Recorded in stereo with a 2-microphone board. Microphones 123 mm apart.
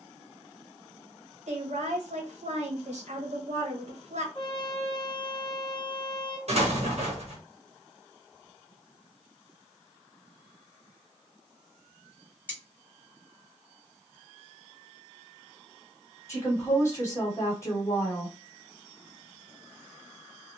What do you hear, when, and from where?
1.5 s a woman speaking: 70° right (ahead or behind), 1.2 m
4.3 s a trumpet: 40° left (ahead or behind), 0.9 m
6.5 s an explosion: 60° right (ahead or behind), 1.0 m
12.5 s cutlery clinking: 15° left (ahead or behind), 1.6 m
16.3 s a woman speaking: 20° left (ahead or behind), 1.3 m